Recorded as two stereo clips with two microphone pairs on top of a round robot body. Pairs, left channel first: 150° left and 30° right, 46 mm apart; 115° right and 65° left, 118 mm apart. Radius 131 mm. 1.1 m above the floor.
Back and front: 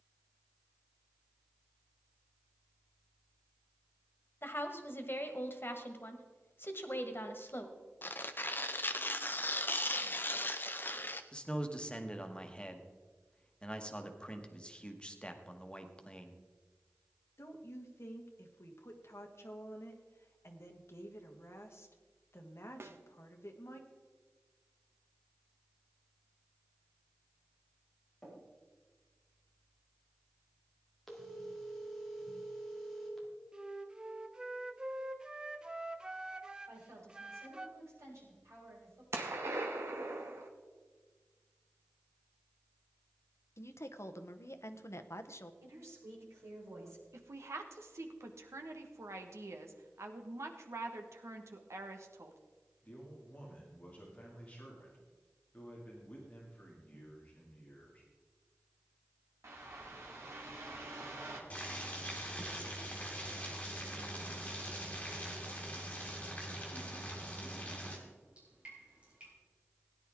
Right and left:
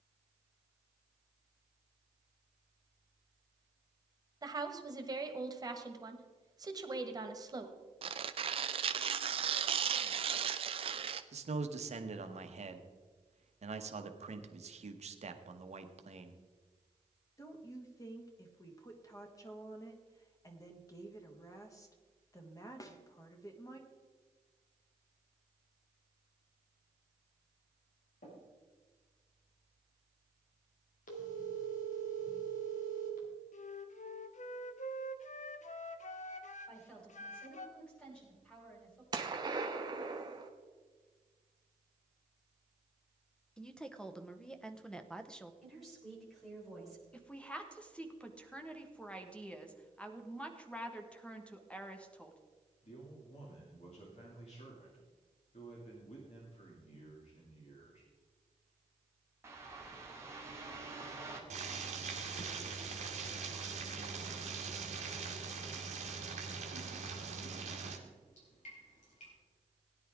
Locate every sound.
4.4 s a woman speaking: 115° left, 1.6 m
8.0 s tearing paper: 105° left, 0.5 m
11.3 s a man speaking: 85° left, 1.3 m
17.4 s a woman speaking: straight behind, 1.7 m
22.8 s a snare drum: 50° right, 1.0 m
28.2 s tapping: 115° right, 5.5 m
31.1 s a phone ringing: 120° right, 2 m
33.5 s a flute: 100° right, 0.7 m
36.7 s a woman speaking: 35° right, 6 m
39.1 s a gunshot: straight ahead, 0.9 m
43.6 s a woman speaking: 155° left, 0.9 m
45.6 s a woman speaking: 30° right, 4 m
47.1 s a woman speaking: 35° right, 1.4 m
52.8 s a man speaking: 150° right, 2.5 m
59.4 s a bird: 5° right, 2 m
61.5 s boiling: 90° left, 1.6 m
68.1 s dripping: 90° right, 4 m